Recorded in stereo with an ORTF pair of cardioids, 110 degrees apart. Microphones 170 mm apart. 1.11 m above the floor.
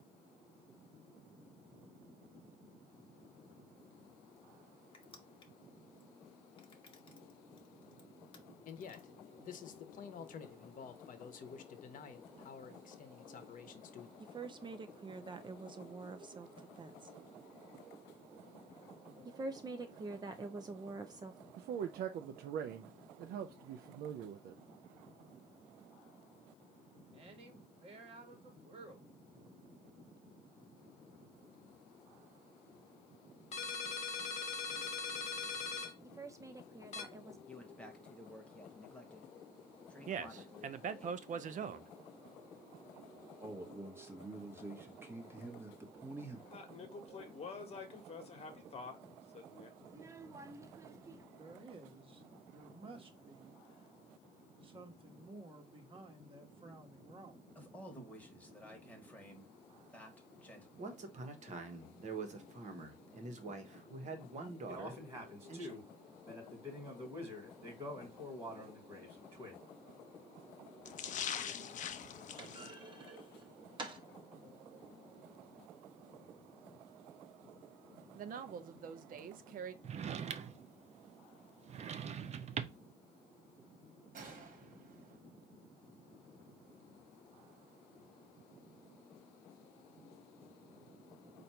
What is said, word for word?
And yet, this is the plain alternative involved by those who wish to deny it the power of extending its operations to... He first made it clear that it was a war of self-defense. He first made it clear that it was a war of self... Before we tackle the terrain, it helps to be familiar with it. Anywhere out of the world. He first made it clear that it was... He went back to the work he had neglected. Drink yes, water. And the bedpost was his own. All at once the realization came to him that the pony had... That nickel plate was, I confess, a happy thought. Said Nick. No one could be... There is, there must be something more behind that frowning roan. Of all the wishes that I can frame, that gentle... Once upon a time, there was a farmer and his wife who had one daughter... It often happens, too, she... that at the bidding of the wizard, they go and pour water on the graves of twins. The novels of those days carried...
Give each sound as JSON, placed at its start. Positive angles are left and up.
{"t": 4.9, "sound": "crushing", "azimuth_deg": 30, "distance_m": 1.1}
{"t": 8.7, "sound": "a man speaking", "azimuth_deg": 50, "distance_m": 1.0}
{"t": 14.2, "sound": "a woman speaking", "azimuth_deg": -30, "distance_m": 0.6}
{"t": 19.2, "sound": "a woman speaking", "azimuth_deg": -25, "distance_m": 0.5}
{"t": 21.6, "sound": "a man speaking", "azimuth_deg": -65, "distance_m": 0.5}
{"t": 27.1, "sound": "a woman speaking", "azimuth_deg": -35, "distance_m": 1.5}
{"t": 33.5, "sound": "a ringtone", "azimuth_deg": 40, "distance_m": 1.1}
{"t": 36.0, "sound": "a woman speaking", "azimuth_deg": -20, "distance_m": 0.8}
{"t": 37.5, "sound": "a man speaking", "azimuth_deg": 5, "distance_m": 0.8}
{"t": 40.1, "sound": "a man speaking", "azimuth_deg": -50, "distance_m": 0.6}
{"t": 43.4, "sound": "a man speaking", "azimuth_deg": -15, "distance_m": 1.2}
{"t": 46.5, "sound": "a man speaking", "azimuth_deg": 40, "distance_m": 1.4}
{"t": 49.9, "sound": "a child speaking", "azimuth_deg": -20, "distance_m": 0.8}
{"t": 51.4, "sound": "a man speaking", "azimuth_deg": -30, "distance_m": 1.3}
{"t": 57.5, "sound": "a man speaking", "azimuth_deg": 10, "distance_m": 1.5}
{"t": 60.8, "sound": "a man speaking", "azimuth_deg": -45, "distance_m": 1.3}
{"t": 64.7, "sound": "a man speaking", "azimuth_deg": -20, "distance_m": 1.8}
{"t": 70.8, "sound": "a splash", "azimuth_deg": 50, "distance_m": 0.5}
{"t": 72.4, "sound": "a clunk", "azimuth_deg": -30, "distance_m": 1.2}
{"t": 78.2, "sound": "a woman speaking", "azimuth_deg": -55, "distance_m": 0.7}
{"t": 79.8, "sound": "a drawer", "azimuth_deg": -40, "distance_m": 0.5}
{"t": 84.1, "sound": "a gunshot", "azimuth_deg": -50, "distance_m": 1.4}